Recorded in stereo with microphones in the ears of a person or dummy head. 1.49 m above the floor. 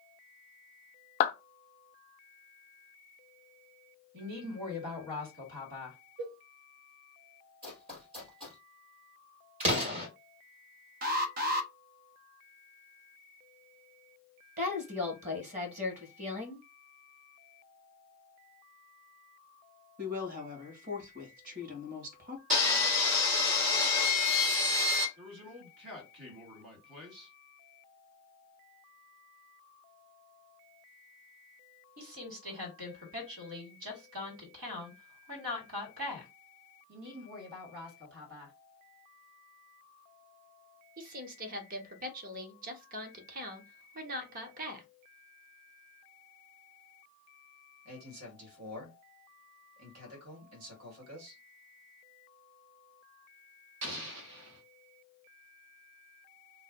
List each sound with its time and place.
1.2 s a clap: 30° left (ahead or behind), 0.5 m
4.1 s a woman speaking: 80° right, 2.5 m
6.2 s a cowbell: 55° right (ahead or behind), 1.2 m
7.6 s running footsteps: 35° right (ahead or behind), 1.8 m
9.6 s an explosion: 45° right (ahead or behind), 1.8 m
11.0 s an alarm: 45° right (ahead or behind), 0.6 m
14.6 s a woman speaking: 40° right (ahead or behind), 1.4 m
20.0 s a woman speaking: 50° right (ahead or behind), 1.8 m
22.5 s sawing: 45° right (ahead or behind), 1.2 m
25.2 s a man speaking: 80° right, 2.5 m
32.0 s a woman speaking: 80° right, 2.5 m
36.9 s a woman speaking: 80° right, 2.5 m
41.0 s a woman speaking: 50° right (ahead or behind), 0.9 m
47.9 s a man speaking: 85° right, 1.8 m
53.8 s an explosion: 65° right (ahead or behind), 0.9 m